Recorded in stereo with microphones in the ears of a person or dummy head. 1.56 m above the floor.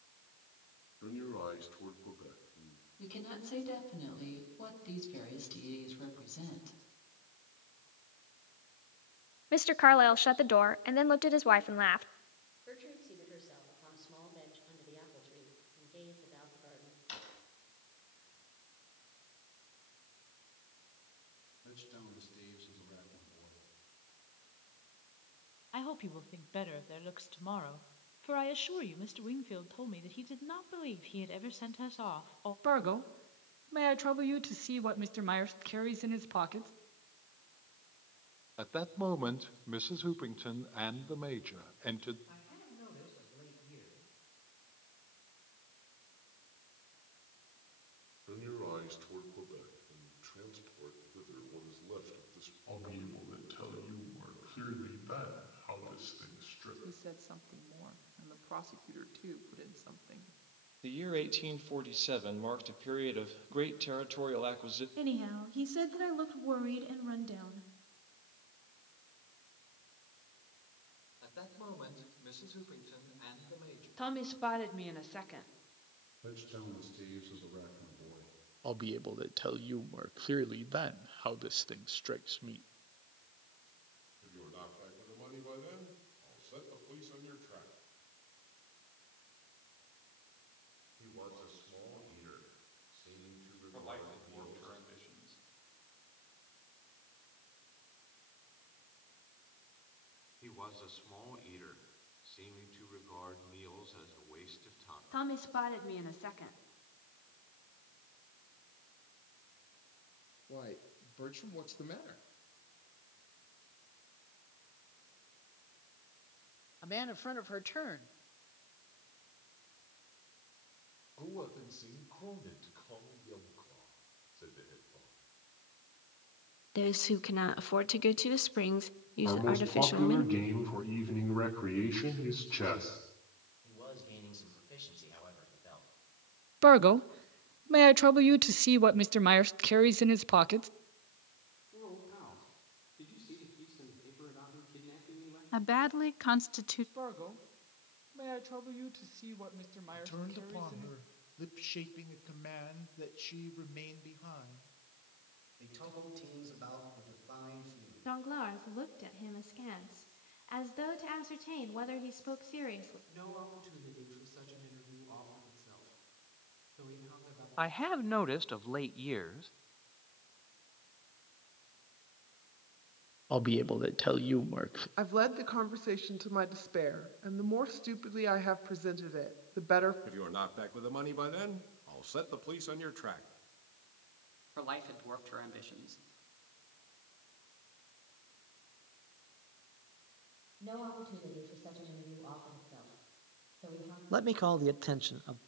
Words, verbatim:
Turn your eyes toward Quebec. And we cannot say definitely what these various deities represent. Mister Carlyle shut the door and then looked at his wife and laughed. Gertrude seated herself upon a small bench under the apple tree and gazed about the garden. Edgestown is Dave's as a Rackham boy. I hope he will think better of their looks tomorrow, for I assure you Mister Wingfield told me that he did not believe he had ever sent us off. Oh, Virgo, may I trouble you to see what Mister Myers carries in his pockets? At that moment, Missus Hoopington and the Major entered. I have noticed of late years. Turn your eyes toward Quebec and transport thither what is left of this. I'll be able to tell you more clearly then how this thing stripped. He said something more, and the prosecutor too put in something. The year eighteen forty-seven marked a period of great territorial acquisition. Anyhow, he said that I looked worried and run down. At that moment, Missus Hoopington and the Major. Tommy spotted me in a second. Edgestown is Dave's as a Rackham boy. I'll be able to tell you more clearly then how this thing strikes me. If you're not back with the money by then, I'll set the police on your track. He wants a small heater, seeming to regard more transmissions. He was a small eater, seeming to regard meals as a waste of time. Tommy spotted me in a second. Why, Bertram, what's the matter? A man in front of her turned. Go up and sing Cronin to calm Yellowclaw, said the head father. Those who cannot afford to go to the springs use Our most artificial popular game for evening recreation is chess. He was gaining some proficiency, however, he felt. Bargo, may I trouble you to see what Mister Myers carries in his pockets? We're old pals. Did you see the piece in the paper about him kidnapping me last? A badly constituted Bargo, may I trouble you to see what Mister Myers turned carries upon in her, lips shaping a command that she remain behind. They tumbled teams about with a fine feeling. Danglars looked at him askance, as though to ascertain whether he spoke seriously. No opportunity for such an interview offered itself. So he hung about. I have noticed of late years. I'll be able to tell you more. I've led the conversation to my despair, and the more stupidly I have presented it, the better. If you are not back with the money by then, I'll set the police on your track. Her life had dwarfed her ambitions. No opportunity for such an interview offered itself. So we hung. Let me call the attention of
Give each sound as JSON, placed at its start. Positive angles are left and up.
{"t": 1.0, "sound": "a man speaking", "side_deg": 85, "distance_m": 3.0}
{"t": 3.0, "sound": "a woman speaking", "side_deg": 40, "distance_m": 9.0}
{"t": 9.5, "sound": "a woman speaking", "side_deg": 50, "distance_m": 0.7}
{"t": 12.7, "sound": "a woman speaking", "side_deg": -5, "distance_m": 6.5}
{"t": 17.1, "sound": "a drawer", "side_deg": 35, "distance_m": 7.0}
{"t": 21.6, "sound": "a man speaking", "side_deg": 60, "distance_m": 9.5}
{"t": 25.7, "sound": "a woman speaking", "side_deg": 45, "distance_m": 1.2}
{"t": 32.6, "sound": "a man speaking", "side_deg": -60, "distance_m": 1.0}
{"t": 38.6, "sound": "a man speaking", "side_deg": -5, "distance_m": 1.3}
{"t": 42.3, "sound": "a man speaking", "side_deg": 40, "distance_m": 7.0}
{"t": 48.3, "sound": "a man speaking", "side_deg": -70, "distance_m": 5.5}
{"t": 52.7, "sound": "a man speaking", "side_deg": 70, "distance_m": 7.5}
{"t": 56.8, "sound": "a woman speaking", "side_deg": -50, "distance_m": 2.5}
{"t": 60.8, "sound": "a man speaking", "side_deg": -40, "distance_m": 2.0}
{"t": 65.0, "sound": "a woman speaking", "side_deg": -80, "distance_m": 3.0}
{"t": 71.2, "sound": "a man speaking", "side_deg": 85, "distance_m": 5.0}
{"t": 74.0, "sound": "a woman speaking", "side_deg": 0, "distance_m": 2.5}
{"t": 76.2, "sound": "a man speaking", "side_deg": -65, "distance_m": 6.0}
{"t": 78.6, "sound": "a man speaking", "side_deg": -30, "distance_m": 0.7}
{"t": 84.2, "sound": "a man speaking", "side_deg": -40, "distance_m": 8.5}
{"t": 91.0, "sound": "a man speaking", "side_deg": -80, "distance_m": 6.0}
{"t": 93.7, "sound": "a man speaking", "side_deg": 0, "distance_m": 10.0}
{"t": 100.4, "sound": "a man speaking", "side_deg": 10, "distance_m": 5.5}
{"t": 105.1, "sound": "a woman speaking", "side_deg": 65, "distance_m": 3.0}
{"t": 110.5, "sound": "a man speaking", "side_deg": 45, "distance_m": 1.5}
{"t": 116.8, "sound": "a woman speaking", "side_deg": 15, "distance_m": 1.0}
{"t": 121.2, "sound": "a man speaking", "side_deg": 15, "distance_m": 5.0}
{"t": 126.8, "sound": "a woman speaking", "side_deg": 70, "distance_m": 1.1}
{"t": 129.2, "sound": "a man speaking", "side_deg": 15, "distance_m": 3.5}
{"t": 133.6, "sound": "a man speaking", "side_deg": 15, "distance_m": 7.5}
{"t": 136.6, "sound": "a man speaking", "side_deg": -60, "distance_m": 0.5}
{"t": 141.7, "sound": "a man speaking", "side_deg": 25, "distance_m": 5.5}
{"t": 145.5, "sound": "a woman speaking", "side_deg": 75, "distance_m": 0.6}
{"t": 146.9, "sound": "a man speaking", "side_deg": -20, "distance_m": 2.5}
{"t": 149.9, "sound": "a man speaking", "side_deg": 50, "distance_m": 1.6}
{"t": 155.6, "sound": "a man speaking", "side_deg": -65, "distance_m": 9.5}
{"t": 158.1, "sound": "a woman speaking", "side_deg": 50, "distance_m": 2.0}
{"t": 163.1, "sound": "a woman speaking", "side_deg": -75, "distance_m": 6.5}
{"t": 167.6, "sound": "a man speaking", "side_deg": 10, "distance_m": 0.6}
{"t": 173.3, "sound": "a man speaking", "side_deg": 5, "distance_m": 0.7}
{"t": 175.0, "sound": "a woman speaking", "side_deg": -50, "distance_m": 1.5}
{"t": 180.1, "sound": "a man speaking", "side_deg": -75, "distance_m": 1.7}
{"t": 184.6, "sound": "a man speaking", "side_deg": -85, "distance_m": 3.0}
{"t": 190.6, "sound": "a woman speaking", "side_deg": -30, "distance_m": 7.0}
{"t": 194.1, "sound": "a man speaking", "side_deg": -80, "distance_m": 0.8}